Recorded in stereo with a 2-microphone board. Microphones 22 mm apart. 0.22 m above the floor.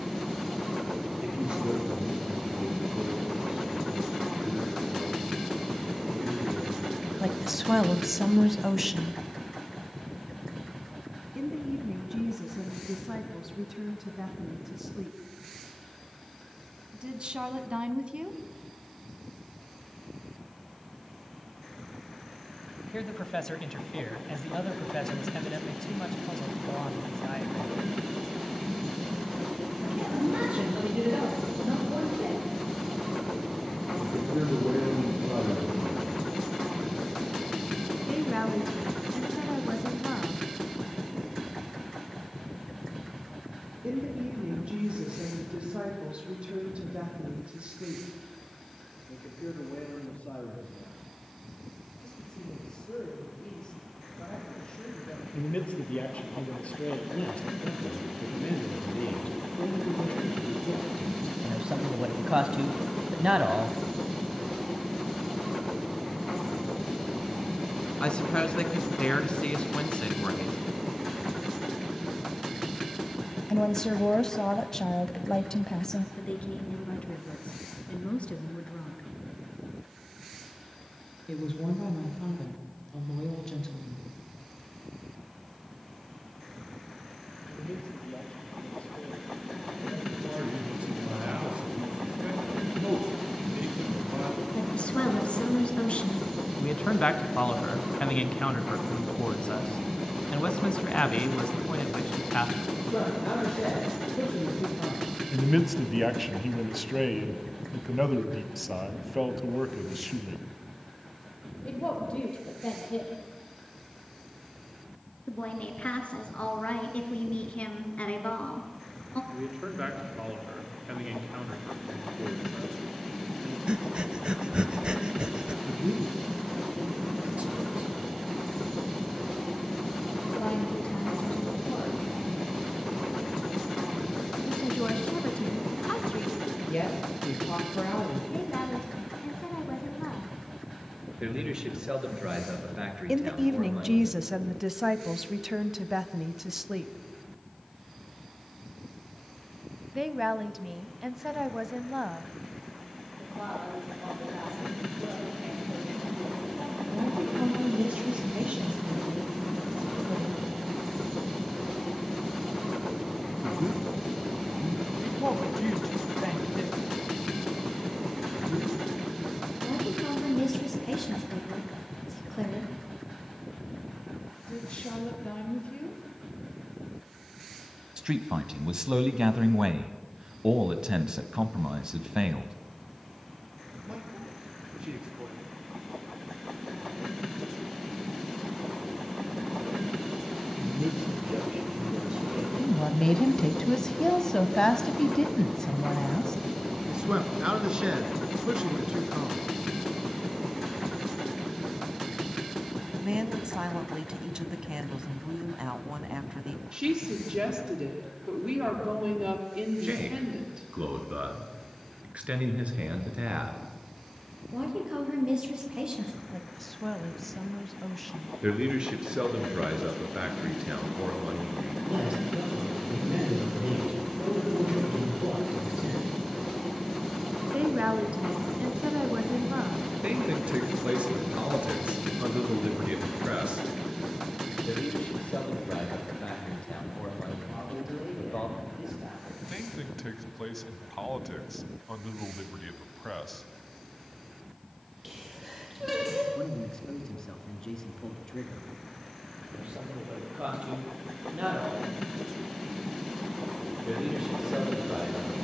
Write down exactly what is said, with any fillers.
making sure that like the swell of summer's ocean. In the evening, Jesus and his disciples returned to Bethany to sleep. Did Charlotte dine with you? Here the professor interfered, as the other professor was evidently too much puzzled to go on with his diagram. I can't imagine how he did it all. Not one bit. I could hear the wailing cry of her. They rallied me and said I was in love. In the evening, Jesus and his disciples returned to Bethany to sleep. They could hear the wailing of sirens now. This would seem absurd in the East, but I can assure you that in the midst of the action, he went astray at last to Bethany with a man named Emmaus, who ended the way to be brought to him. I know something of what it would cost you, but not all. I suppose they couldn't bear to see us win so great. And when Sir Bors saw that child, it liked him passing. But they came in by driblets, and most of them were drunk. It was worn by my father, a loyal gentleman. In the midst of the action, he went astray. At the party, listening on Alice as most expected, most, and they couldn't have bothered. Like the swell of summer's ocean. We had turned back to follow her, having encountered her coming towards us, and Westminster Abbey was the point at which he passed her. Well, I understand. Pushing is too common. In the midst of the action, he went astray, and with another deep sigh, fell to work at his shoeing. It won't do to offend him. The boy may pass us all right if we meet him at a ball. We had turned back to follow her, having encountered her coming towards us, and but we, we are experts. Flying three times starting with four, yeah. Missus George Cheverton of High Street. Yes, we talked for hours. They rallied me and said I was in love. Their leadership seldom dries up a factory town. In the evening, Jesus and the disciples returned to Bethany to sleep. They rallied me and said I was in love. The clouds on the vast world expert and wonderful. Why do you call her Mistress Patience, Edward? So clever. But we, we are... It won't do to offend him. But we... Why do you call her Mistress Patience, Edward? So clever. Did Charlotte dine with you? Street fighting was slowly gathering way. All attempts at compromise had failed. My horse, she explained. In the midst of the action, he went astray. And what made him take to his heels so fast if he didn't, someone asked. They swept out of the shed, pushing the two cars. The man went silently to each of the candles and blew them out one after the other. She suggested it, but we are going up independent. Jane, glowed Bud, extending his hand to Tad. Why do you call her Mistress Patience? Like the swell of summer's ocean. Their leadership seldom dries up a factory town or a mining region. Last supper, the commander of Emmaus ordered the butcher to be brought to the center. They rallied me and said I was in love. Anything takes place in politics under the liberty of the press. Their leadership seldom dries up a factory town or a mining region. The thought is baffled. Anything takes place in politics under the liberty of the press. One of them exposed himself and Jason pulled the trigger. I know something of what it would cost you, but not all. Their leadership seldom dries up a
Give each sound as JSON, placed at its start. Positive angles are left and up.
{"t": 1.2, "sound": "a man speaking", "side_deg": -40, "distance_m": 6.0}
{"t": 7.2, "sound": "a woman speaking", "side_deg": -5, "distance_m": 1.5}
{"t": 11.3, "sound": "a woman speaking", "side_deg": -15, "distance_m": 2.0}
{"t": 16.9, "sound": "a woman speaking", "side_deg": -45, "distance_m": 2.0}
{"t": 22.9, "sound": "a man speaking", "side_deg": 25, "distance_m": 1.5}
{"t": 29.8, "sound": "a man speaking", "side_deg": -65, "distance_m": 7.0}
{"t": 34.0, "sound": "a man speaking", "side_deg": -75, "distance_m": 7.5}
{"t": 38.1, "sound": "a woman speaking", "side_deg": 0, "distance_m": 2.5}
{"t": 43.8, "sound": "a woman speaking", "side_deg": -55, "distance_m": 7.5}
{"t": 49.1, "sound": "a man speaking", "side_deg": 75, "distance_m": 7.5}
{"t": 52.0, "sound": "a woman speaking", "side_deg": 35, "distance_m": 9.0}
{"t": 55.3, "sound": "a man speaking", "side_deg": 75, "distance_m": 4.5}
{"t": 57.1, "sound": "a man speaking", "side_deg": 60, "distance_m": 5.0}
{"t": 61.4, "sound": "a man speaking", "side_deg": -40, "distance_m": 1.3}
{"t": 68.0, "sound": "a woman speaking", "side_deg": 50, "distance_m": 2.0}
{"t": 73.5, "sound": "a woman speaking", "side_deg": 25, "distance_m": 1.2}
{"t": 76.2, "sound": "a woman speaking", "side_deg": 65, "distance_m": 3.0}
{"t": 81.3, "sound": "a woman speaking", "side_deg": 25, "distance_m": 5.0}
{"t": 87.5, "sound": "a man speaking", "side_deg": 55, "distance_m": 7.0}
{"t": 90.1, "sound": "a man speaking", "side_deg": -65, "distance_m": 4.0}
{"t": 94.5, "sound": "a woman speaking", "side_deg": 65, "distance_m": 3.5}
{"t": 96.6, "sound": "a man speaking", "side_deg": 55, "distance_m": 1.7}
{"t": 102.7, "sound": "a man speaking", "side_deg": 35, "distance_m": 4.5}
{"t": 105.3, "sound": "a man speaking", "side_deg": 0, "distance_m": 1.8}
{"t": 111.6, "sound": "a woman speaking", "side_deg": 45, "distance_m": 6.0}
{"t": 115.3, "sound": "a woman speaking", "side_deg": 70, "distance_m": 4.0}
{"t": 119.3, "sound": "a man speaking", "side_deg": -20, "distance_m": 4.0}
{"t": 123.7, "sound": "breathing", "side_deg": -40, "distance_m": 1.4}
{"t": 125.6, "sound": "a man speaking", "side_deg": -75, "distance_m": 5.0}
{"t": 130.3, "sound": "a woman speaking", "side_deg": 60, "distance_m": 6.5}
{"t": 134.4, "sound": "a woman speaking", "side_deg": 60, "distance_m": 2.5}
{"t": 136.7, "sound": "a woman speaking", "side_deg": 50, "distance_m": 4.0}
{"t": 138.3, "sound": "a woman speaking", "side_deg": 40, "distance_m": 2.0}
{"t": 141.2, "sound": "a man speaking", "side_deg": -35, "distance_m": 4.0}
{"t": 143.1, "sound": "a woman speaking", "side_deg": -10, "distance_m": 1.1}
{"t": 149.9, "sound": "a woman speaking", "side_deg": -10, "distance_m": 1.2}
{"t": 153.2, "sound": "a woman speaking", "side_deg": -35, "distance_m": 8.0}
{"t": 156.9, "sound": "a woman speaking", "side_deg": -70, "distance_m": 6.0}
{"t": 163.4, "sound": "a man speaking", "side_deg": -35, "distance_m": 2.5}
{"t": 165.0, "sound": "a woman speaking", "side_deg": 10, "distance_m": 1.7}
{"t": 168.3, "sound": "a man speaking", "side_deg": -50, "distance_m": 8.5}
{"t": 169.6, "sound": "a woman speaking", "side_deg": 5, "distance_m": 5.0}
{"t": 174.4, "sound": "a woman speaking", "side_deg": 55, "distance_m": 5.0}
{"t": 178.0, "sound": "a man speaking", "side_deg": -30, "distance_m": 1.3}
{"t": 183.8, "sound": "a man speaking", "side_deg": -50, "distance_m": 5.0}
{"t": 190.6, "sound": "a man speaking", "side_deg": -60, "distance_m": 6.5}
{"t": 192.6, "sound": "a woman speaking", "side_deg": 30, "distance_m": 1.2}
{"t": 196.9, "sound": "a man speaking", "side_deg": -40, "distance_m": 2.5}
{"t": 203.0, "sound": "a woman speaking", "side_deg": -35, "distance_m": 1.7}
{"t": 206.7, "sound": "a woman speaking", "side_deg": -40, "distance_m": 5.5}
{"t": 209.8, "sound": "a man speaking", "side_deg": -60, "distance_m": 3.5}
{"t": 214.5, "sound": "a woman speaking", "side_deg": -35, "distance_m": 5.5}
{"t": 216.3, "sound": "a woman speaking", "side_deg": 10, "distance_m": 1.2}
{"t": 218.4, "sound": "a man speaking", "side_deg": -35, "distance_m": 3.5}
{"t": 221.9, "sound": "a man speaking", "side_deg": -55, "distance_m": 10.0}
{"t": 227.5, "sound": "a woman speaking", "side_deg": -65, "distance_m": 2.5}
{"t": 230.0, "sound": "a man speaking", "side_deg": -70, "distance_m": 4.0}
{"t": 234.7, "sound": "a man speaking", "side_deg": 60, "distance_m": 6.0}
{"t": 237.5, "sound": "a man speaking", "side_deg": -20, "distance_m": 7.5}
{"t": 239.5, "sound": "a man speaking", "side_deg": 10, "distance_m": 1.7}
{"t": 245.0, "sound": "a sneeze", "side_deg": -5, "distance_m": 6.0}
{"t": 246.3, "sound": "a man speaking", "side_deg": 30, "distance_m": 3.0}
{"t": 249.5, "sound": "a man speaking", "side_deg": -70, "distance_m": 7.0}
{"t": 253.8, "sound": "a man speaking", "side_deg": -25, "distance_m": 8.0}